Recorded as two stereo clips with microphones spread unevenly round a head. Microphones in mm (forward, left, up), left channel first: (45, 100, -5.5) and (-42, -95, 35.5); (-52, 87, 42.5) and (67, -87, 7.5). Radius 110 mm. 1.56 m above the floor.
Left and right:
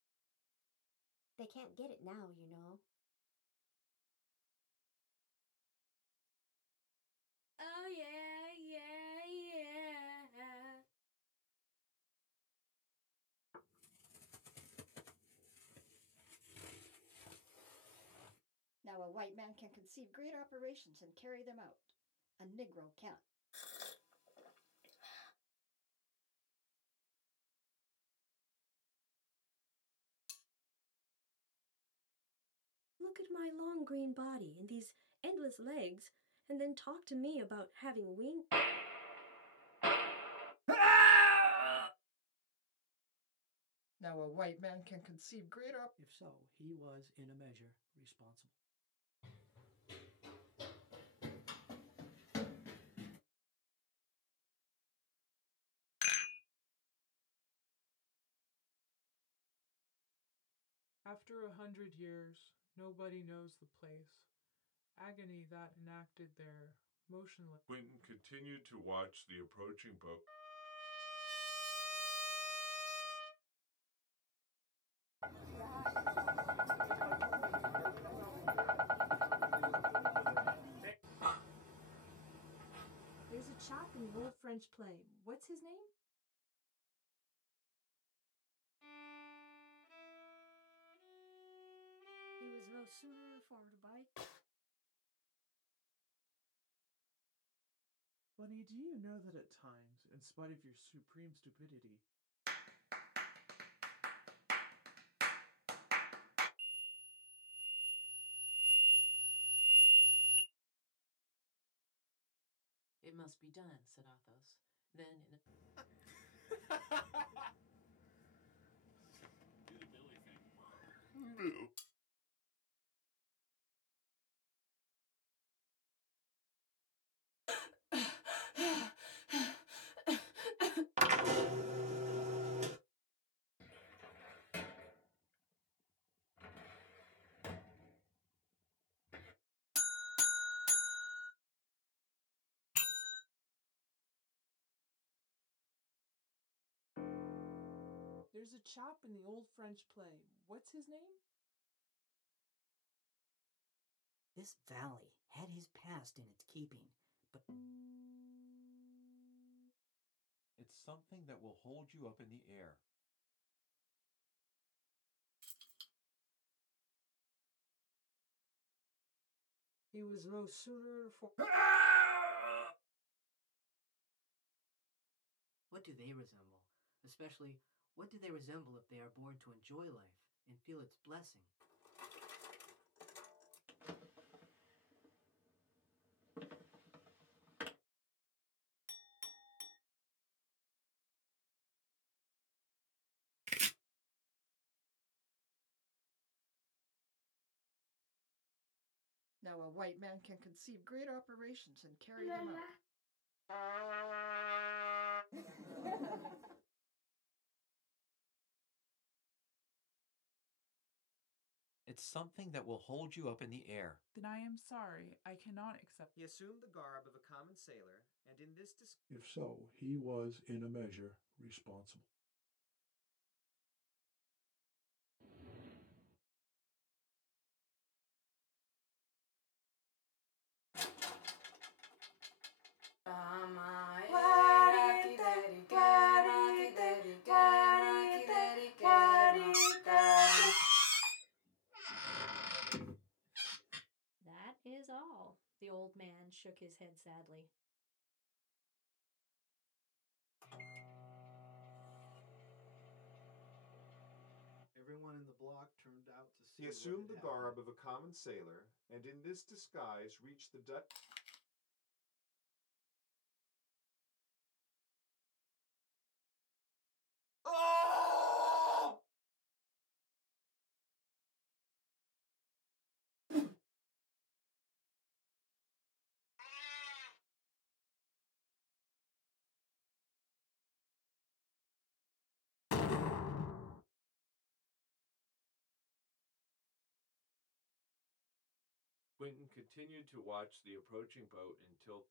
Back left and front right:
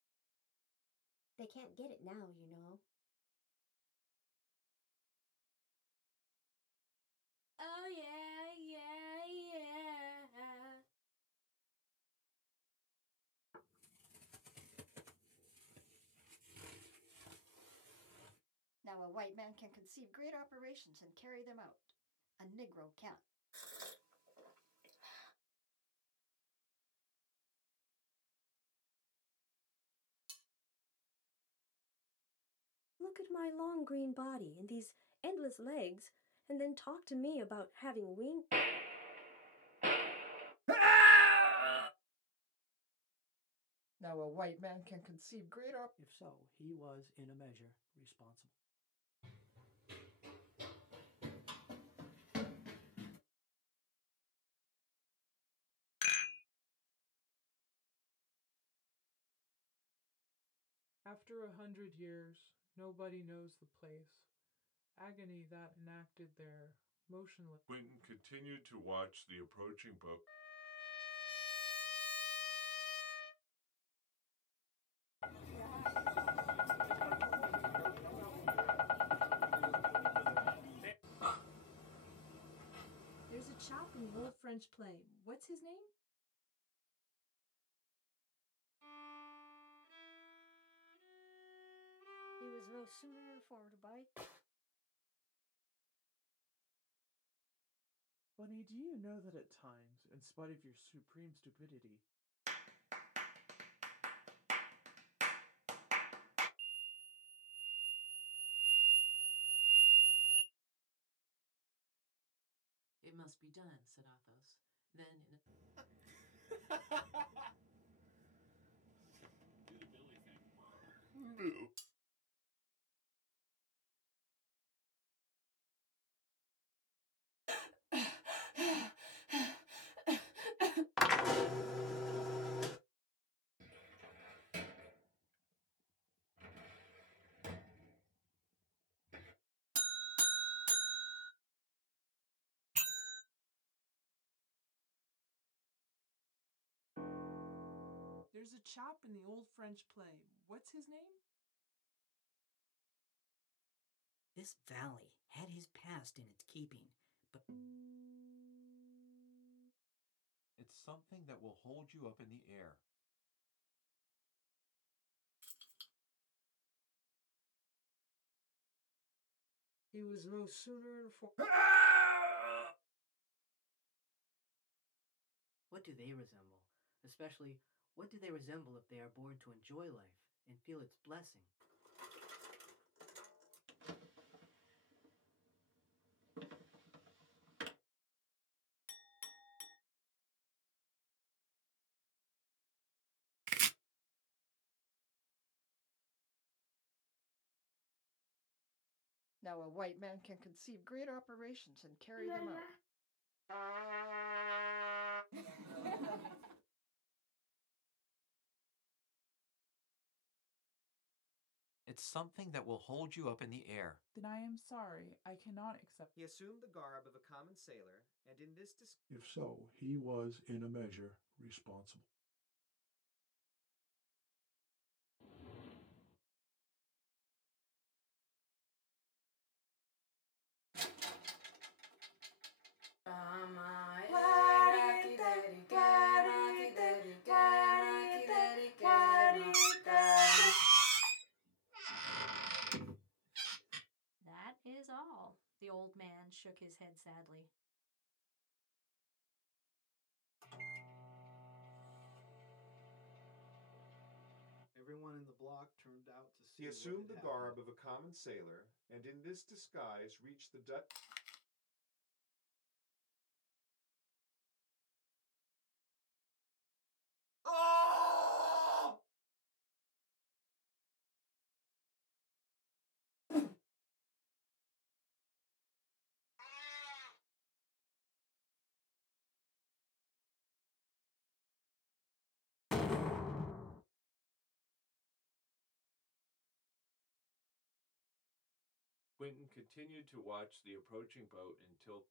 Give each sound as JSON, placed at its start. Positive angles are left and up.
{"t": 1.4, "sound": "a woman speaking", "azimuth_deg": 70, "distance_m": 0.6}
{"t": 7.6, "sound": "singing", "azimuth_deg": -130, "distance_m": 1.3}
{"t": 13.5, "sound": "footsteps", "azimuth_deg": 150, "distance_m": 1.7}
{"t": 18.8, "sound": "a woman speaking", "azimuth_deg": -55, "distance_m": 0.9}
{"t": 23.5, "sound": "a gasp", "azimuth_deg": 0, "distance_m": 2.0}
{"t": 30.3, "sound": "cutlery clinking", "azimuth_deg": 15, "distance_m": 1.6}
{"t": 33.0, "sound": "a woman speaking", "azimuth_deg": -155, "distance_m": 0.7}
{"t": 38.5, "sound": "a gunshot", "azimuth_deg": -115, "distance_m": 1.2}
{"t": 40.7, "sound": "a scream", "azimuth_deg": -85, "distance_m": 0.8}
{"t": 44.0, "sound": "a woman speaking", "azimuth_deg": 25, "distance_m": 1.1}
{"t": 46.0, "sound": "a man speaking", "azimuth_deg": -155, "distance_m": 0.6}
{"t": 49.2, "sound": "running footsteps", "azimuth_deg": -10, "distance_m": 2.5}
{"t": 56.0, "sound": "a rattle", "azimuth_deg": 125, "distance_m": 0.8}
{"t": 61.0, "sound": "a woman speaking", "azimuth_deg": 30, "distance_m": 0.7}
{"t": 67.7, "sound": "a man speaking", "azimuth_deg": -85, "distance_m": 1.0}
{"t": 70.3, "sound": "a trumpet", "azimuth_deg": -150, "distance_m": 1.2}
{"t": 75.2, "sound": "tapping", "azimuth_deg": 180, "distance_m": 0.6}
{"t": 81.0, "sound": "breathing", "azimuth_deg": -165, "distance_m": 1.7}
{"t": 83.3, "sound": "a woman speaking", "azimuth_deg": 170, "distance_m": 1.7}
{"t": 88.8, "sound": "a violin", "azimuth_deg": -35, "distance_m": 2.0}
{"t": 92.4, "sound": "a woman speaking", "azimuth_deg": -145, "distance_m": 0.9}
{"t": 94.2, "sound": "a gunshot", "azimuth_deg": 25, "distance_m": 0.8}
{"t": 98.4, "sound": "a woman speaking", "azimuth_deg": -140, "distance_m": 0.5}
{"t": 102.5, "sound": "a clap", "azimuth_deg": -115, "distance_m": 0.6}
{"t": 106.6, "sound": "an explosion", "azimuth_deg": -115, "distance_m": 0.7}
{"t": 113.0, "sound": "a woman speaking", "azimuth_deg": -20, "distance_m": 1.6}
{"t": 115.5, "sound": "laughter", "azimuth_deg": 5, "distance_m": 0.6}
{"t": 121.8, "sound": "cutlery clinking", "azimuth_deg": -20, "distance_m": 2.5}
{"t": 127.5, "sound": "breathing", "azimuth_deg": 0, "distance_m": 1.6}
{"t": 131.0, "sound": "a drill", "azimuth_deg": -155, "distance_m": 0.6}
{"t": 133.6, "sound": "a cupboard door", "azimuth_deg": -30, "distance_m": 0.9}
{"t": 139.8, "sound": "a buzzer", "azimuth_deg": -30, "distance_m": 1.7}
{"t": 142.8, "sound": "a bell", "azimuth_deg": 5, "distance_m": 0.8}
{"t": 147.0, "sound": "a piano", "azimuth_deg": 5, "distance_m": 0.9}
{"t": 148.3, "sound": "a woman speaking", "azimuth_deg": -40, "distance_m": 0.8}
{"t": 154.4, "sound": "a man speaking", "azimuth_deg": 170, "distance_m": 0.7}
{"t": 157.5, "sound": "a guitar", "azimuth_deg": -5, "distance_m": 0.8}
{"t": 160.6, "sound": "a man speaking", "azimuth_deg": 130, "distance_m": 0.6}
{"t": 165.4, "sound": "keys jangling", "azimuth_deg": -140, "distance_m": 0.9}
{"t": 169.9, "sound": "a woman speaking", "azimuth_deg": 175, "distance_m": 1.6}
{"t": 171.4, "sound": "a scream", "azimuth_deg": -85, "distance_m": 1.1}
{"t": 175.7, "sound": "a man speaking", "azimuth_deg": -140, "distance_m": 1.3}
{"t": 181.6, "sound": "a drawer", "azimuth_deg": -20, "distance_m": 1.8}
{"t": 183.7, "sound": "a drawer", "azimuth_deg": -50, "distance_m": 0.9}
{"t": 188.9, "sound": "a clink", "azimuth_deg": -175, "distance_m": 0.5}
{"t": 193.5, "sound": "chopping", "azimuth_deg": -55, "distance_m": 0.5}
{"t": 199.4, "sound": "a woman speaking", "azimuth_deg": -150, "distance_m": 0.6}
{"t": 202.2, "sound": "a child speaking", "azimuth_deg": 180, "distance_m": 0.8}
{"t": 203.5, "sound": "a trumpet", "azimuth_deg": -5, "distance_m": 1.3}
{"t": 205.3, "sound": "laughter", "azimuth_deg": -40, "distance_m": 0.6}
{"t": 211.9, "sound": "a man speaking", "azimuth_deg": 130, "distance_m": 0.6}
{"t": 214.2, "sound": "a woman speaking", "azimuth_deg": 50, "distance_m": 0.8}
{"t": 216.2, "sound": "a man speaking", "azimuth_deg": 35, "distance_m": 1.2}
{"t": 219.1, "sound": "a man speaking", "azimuth_deg": -85, "distance_m": 0.6}
{"t": 225.2, "sound": "a whoosh", "azimuth_deg": -170, "distance_m": 0.6}
{"t": 230.7, "sound": "a rattle", "azimuth_deg": -25, "distance_m": 1.0}
{"t": 233.1, "sound": "singing", "azimuth_deg": 95, "distance_m": 0.5}
{"t": 239.5, "sound": "a squeak", "azimuth_deg": -40, "distance_m": 0.9}
{"t": 244.2, "sound": "a woman speaking", "azimuth_deg": -55, "distance_m": 1.0}
{"t": 250.4, "sound": "a microwave", "azimuth_deg": -20, "distance_m": 1.5}
{"t": 254.8, "sound": "a man speaking", "azimuth_deg": -165, "distance_m": 1.7}
{"t": 256.6, "sound": "a man speaking", "azimuth_deg": -5, "distance_m": 1.2}
{"t": 260.9, "sound": "chewing", "azimuth_deg": 125, "distance_m": 0.6}
{"t": 267.4, "sound": "a scream", "azimuth_deg": -25, "distance_m": 0.7}
{"t": 273.3, "sound": "a whoosh", "azimuth_deg": -155, "distance_m": 0.8}
{"t": 276.4, "sound": "a cat meowing", "azimuth_deg": 105, "distance_m": 0.7}
{"t": 282.7, "sound": "an explosion", "azimuth_deg": 40, "distance_m": 1.0}
{"t": 289.2, "sound": "a man speaking", "azimuth_deg": -145, "distance_m": 1.3}